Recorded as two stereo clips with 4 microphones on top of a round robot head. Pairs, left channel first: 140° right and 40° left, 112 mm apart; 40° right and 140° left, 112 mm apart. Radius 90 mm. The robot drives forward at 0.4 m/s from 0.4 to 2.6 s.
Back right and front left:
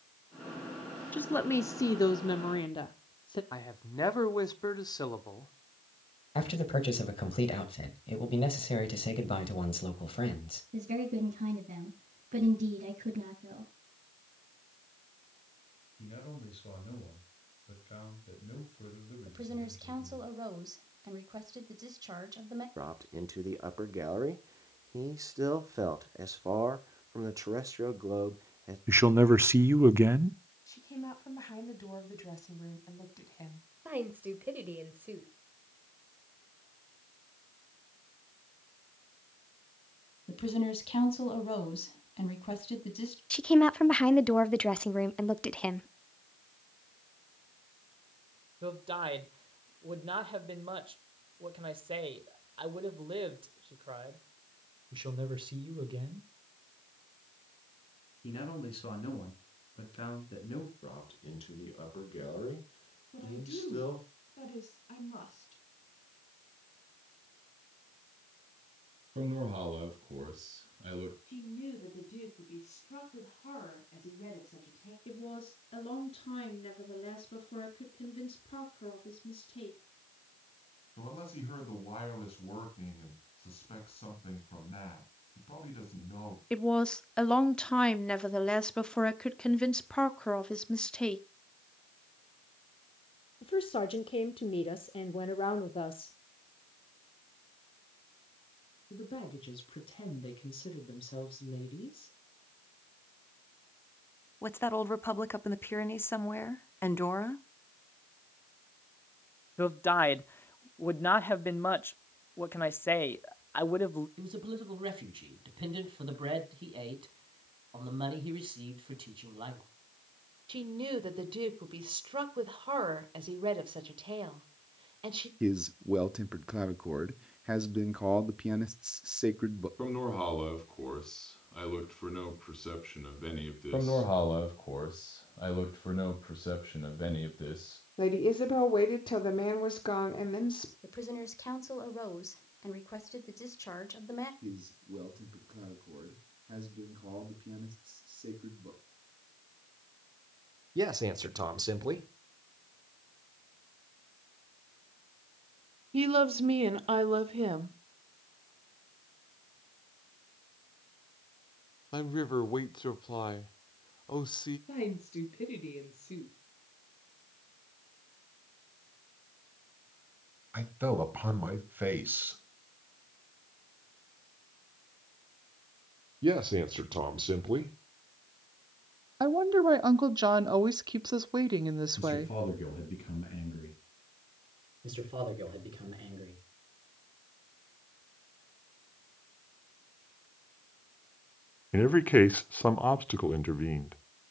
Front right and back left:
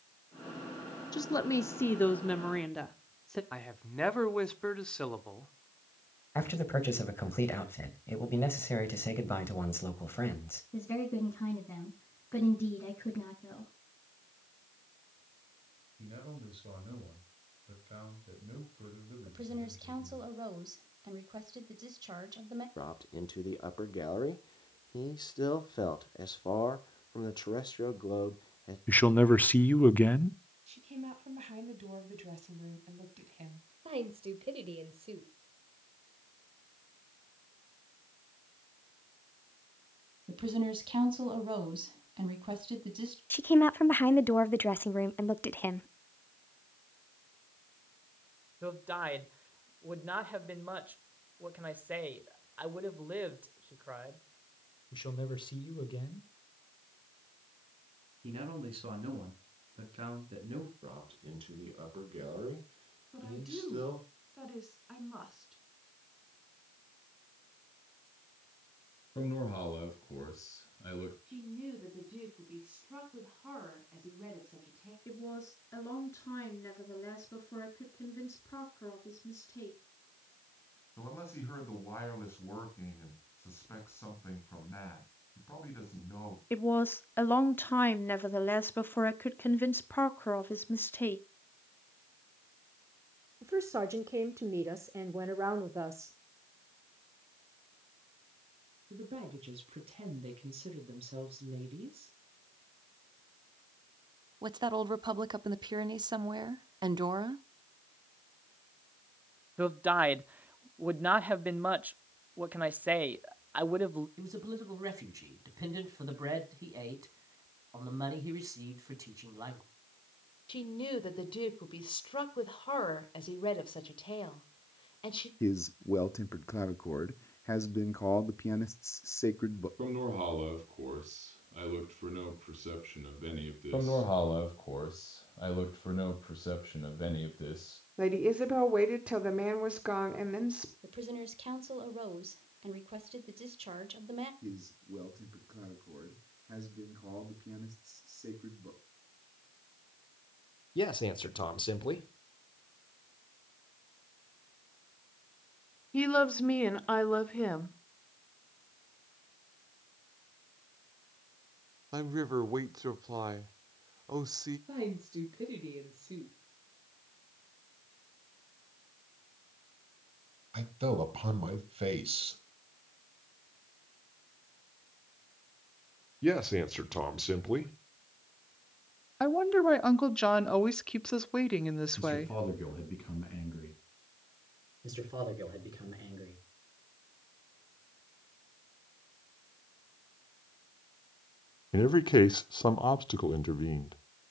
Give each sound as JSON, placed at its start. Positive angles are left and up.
{"t": 1.1, "sound": "a woman speaking", "azimuth_deg": -75, "distance_m": 1.0}
{"t": 3.5, "sound": "a man speaking", "azimuth_deg": -115, "distance_m": 1.3}
{"t": 6.3, "sound": "a man speaking", "azimuth_deg": -105, "distance_m": 3.0}
{"t": 10.7, "sound": "a woman speaking", "azimuth_deg": 30, "distance_m": 5.0}
{"t": 16.0, "sound": "a man speaking", "azimuth_deg": 180, "distance_m": 9.5}
{"t": 19.2, "sound": "a woman speaking", "azimuth_deg": 90, "distance_m": 3.0}
{"t": 22.8, "sound": "a man speaking", "azimuth_deg": -10, "distance_m": 0.9}
{"t": 28.9, "sound": "a man speaking", "azimuth_deg": 15, "distance_m": 0.8}
{"t": 30.7, "sound": "a woman speaking", "azimuth_deg": 160, "distance_m": 4.0}
{"t": 33.9, "sound": "a woman speaking", "azimuth_deg": 110, "distance_m": 1.9}
{"t": 40.3, "sound": "a woman speaking", "azimuth_deg": -175, "distance_m": 4.0}
{"t": 43.3, "sound": "a woman speaking", "azimuth_deg": -75, "distance_m": 0.7}
{"t": 48.6, "sound": "a man speaking", "azimuth_deg": 70, "distance_m": 2.0}
{"t": 54.9, "sound": "a man speaking", "azimuth_deg": 0, "distance_m": 2.5}
{"t": 58.2, "sound": "a man speaking", "azimuth_deg": 180, "distance_m": 6.0}
{"t": 60.8, "sound": "a man speaking", "azimuth_deg": -175, "distance_m": 8.0}
{"t": 63.1, "sound": "a woman speaking", "azimuth_deg": -130, "distance_m": 6.5}
{"t": 69.2, "sound": "a man speaking", "azimuth_deg": 20, "distance_m": 6.0}
{"t": 71.3, "sound": "a woman speaking", "azimuth_deg": -140, "distance_m": 6.5}
{"t": 75.0, "sound": "a woman speaking", "azimuth_deg": -110, "distance_m": 6.5}
{"t": 81.0, "sound": "a man speaking", "azimuth_deg": -110, "distance_m": 7.0}
{"t": 86.5, "sound": "a woman speaking", "azimuth_deg": -75, "distance_m": 1.3}
{"t": 93.4, "sound": "a woman speaking", "azimuth_deg": -160, "distance_m": 1.3}
{"t": 98.9, "sound": "a woman speaking", "azimuth_deg": 180, "distance_m": 6.5}
{"t": 104.4, "sound": "a woman speaking", "azimuth_deg": 160, "distance_m": 0.9}
{"t": 109.6, "sound": "a man speaking", "azimuth_deg": -170, "distance_m": 0.7}
{"t": 114.2, "sound": "a man speaking", "azimuth_deg": 80, "distance_m": 4.5}
{"t": 120.5, "sound": "a woman speaking", "azimuth_deg": 0, "distance_m": 2.5}
{"t": 125.4, "sound": "a man speaking", "azimuth_deg": -35, "distance_m": 0.9}
{"t": 129.8, "sound": "a man speaking", "azimuth_deg": 135, "distance_m": 5.5}
{"t": 133.7, "sound": "a man speaking", "azimuth_deg": -90, "distance_m": 2.5}
{"t": 138.0, "sound": "a woman speaking", "azimuth_deg": -145, "distance_m": 1.8}
{"t": 140.8, "sound": "a woman speaking", "azimuth_deg": 160, "distance_m": 2.5}
{"t": 144.4, "sound": "a man speaking", "azimuth_deg": 85, "distance_m": 6.5}
{"t": 150.8, "sound": "a man speaking", "azimuth_deg": -5, "distance_m": 1.4}
{"t": 155.9, "sound": "a woman speaking", "azimuth_deg": 40, "distance_m": 1.3}
{"t": 161.9, "sound": "a man speaking", "azimuth_deg": -175, "distance_m": 1.1}
{"t": 164.7, "sound": "a woman speaking", "azimuth_deg": -160, "distance_m": 7.5}
{"t": 170.5, "sound": "a man speaking", "azimuth_deg": 110, "distance_m": 2.5}
{"t": 176.2, "sound": "a man speaking", "azimuth_deg": 55, "distance_m": 1.3}
{"t": 179.2, "sound": "a woman speaking", "azimuth_deg": 40, "distance_m": 0.9}
{"t": 182.0, "sound": "a man speaking", "azimuth_deg": -120, "distance_m": 4.0}
{"t": 184.8, "sound": "a man speaking", "azimuth_deg": 85, "distance_m": 7.0}
{"t": 191.7, "sound": "a man speaking", "azimuth_deg": -70, "distance_m": 1.0}